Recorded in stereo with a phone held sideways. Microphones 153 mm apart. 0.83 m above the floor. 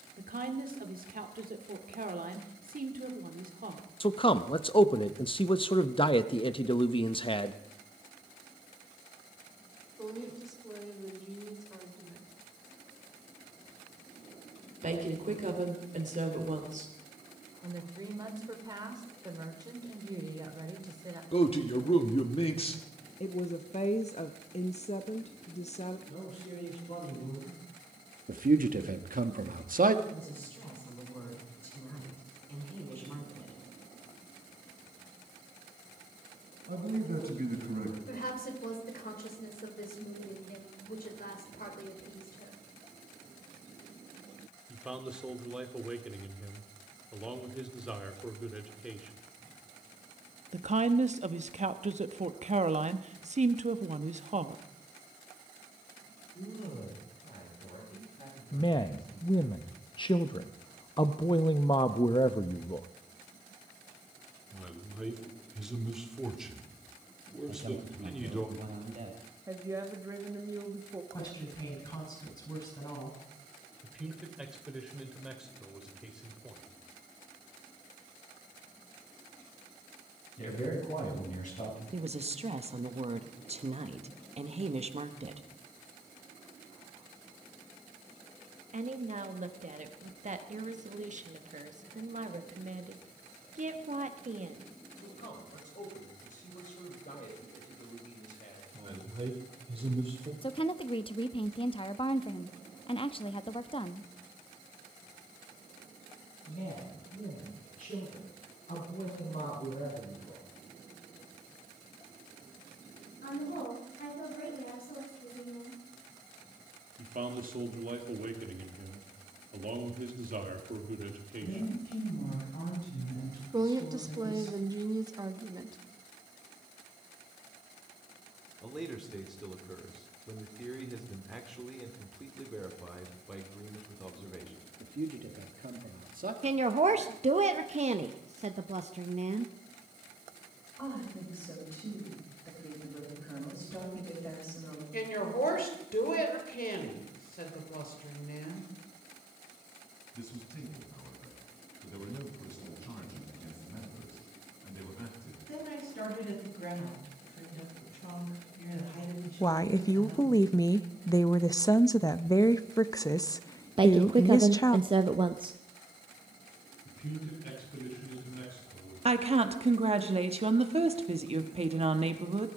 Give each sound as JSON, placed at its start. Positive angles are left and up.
{"t": 0.2, "sound": "a woman speaking", "side_deg": -70, "distance_m": 1.8}
{"t": 4.0, "sound": "a man speaking", "side_deg": 35, "distance_m": 0.6}
{"t": 10.0, "sound": "a woman speaking", "side_deg": 0, "distance_m": 4.0}
{"t": 14.8, "sound": "a woman speaking", "side_deg": -55, "distance_m": 3.5}
{"t": 17.6, "sound": "a woman speaking", "side_deg": -25, "distance_m": 2.5}
{"t": 21.3, "sound": "a man speaking", "side_deg": 40, "distance_m": 1.2}
{"t": 23.2, "sound": "a woman speaking", "side_deg": 45, "distance_m": 0.6}
{"t": 26.1, "sound": "a man speaking", "side_deg": 50, "distance_m": 8.0}
{"t": 28.3, "sound": "a man speaking", "side_deg": -65, "distance_m": 1.0}
{"t": 30.1, "sound": "a woman speaking", "side_deg": 15, "distance_m": 9.5}
{"t": 36.7, "sound": "a man speaking", "side_deg": -80, "distance_m": 5.0}
{"t": 38.1, "sound": "a woman speaking", "side_deg": 75, "distance_m": 3.0}
{"t": 44.7, "sound": "a man speaking", "side_deg": -5, "distance_m": 1.9}
{"t": 50.5, "sound": "a woman speaking", "side_deg": -50, "distance_m": 0.8}
{"t": 56.3, "sound": "a man speaking", "side_deg": 60, "distance_m": 8.5}
{"t": 58.5, "sound": "a man speaking", "side_deg": 30, "distance_m": 0.5}
{"t": 64.5, "sound": "a man speaking", "side_deg": -5, "distance_m": 2.5}
{"t": 67.5, "sound": "a man speaking", "side_deg": -50, "distance_m": 4.5}
{"t": 69.5, "sound": "a woman speaking", "side_deg": -20, "distance_m": 1.2}
{"t": 71.1, "sound": "a woman speaking", "side_deg": 25, "distance_m": 8.0}
{"t": 73.8, "sound": "a man speaking", "side_deg": -5, "distance_m": 3.0}
{"t": 80.4, "sound": "a man speaking", "side_deg": 60, "distance_m": 8.5}
{"t": 81.9, "sound": "a woman speaking", "side_deg": -45, "distance_m": 1.1}
{"t": 88.7, "sound": "a woman speaking", "side_deg": -50, "distance_m": 1.4}
{"t": 95.0, "sound": "a man speaking", "side_deg": 55, "distance_m": 4.0}
{"t": 98.7, "sound": "a man speaking", "side_deg": -40, "distance_m": 2.5}
{"t": 100.4, "sound": "a woman speaking", "side_deg": 35, "distance_m": 0.8}
{"t": 106.5, "sound": "a man speaking", "side_deg": 60, "distance_m": 9.0}
{"t": 113.2, "sound": "a woman speaking", "side_deg": 80, "distance_m": 8.5}
{"t": 117.0, "sound": "a man speaking", "side_deg": -65, "distance_m": 2.5}
{"t": 121.4, "sound": "a woman speaking", "side_deg": 85, "distance_m": 5.0}
{"t": 123.5, "sound": "a woman speaking", "side_deg": -25, "distance_m": 1.2}
{"t": 128.6, "sound": "a man speaking", "side_deg": -5, "distance_m": 2.0}
{"t": 134.8, "sound": "a man speaking", "side_deg": -65, "distance_m": 1.8}
{"t": 136.4, "sound": "a woman speaking", "side_deg": -45, "distance_m": 0.7}
{"t": 140.8, "sound": "a woman speaking", "side_deg": 15, "distance_m": 10.0}
{"t": 144.9, "sound": "a woman speaking", "side_deg": 70, "distance_m": 2.5}
{"t": 150.1, "sound": "a man speaking", "side_deg": 20, "distance_m": 7.5}
{"t": 155.5, "sound": "a woman speaking", "side_deg": 80, "distance_m": 9.5}
{"t": 159.4, "sound": "a woman speaking", "side_deg": 25, "distance_m": 0.5}
{"t": 163.8, "sound": "a woman speaking", "side_deg": -35, "distance_m": 0.5}
{"t": 166.8, "sound": "a man speaking", "side_deg": 70, "distance_m": 7.0}
{"t": 169.1, "sound": "a woman speaking", "side_deg": -40, "distance_m": 1.1}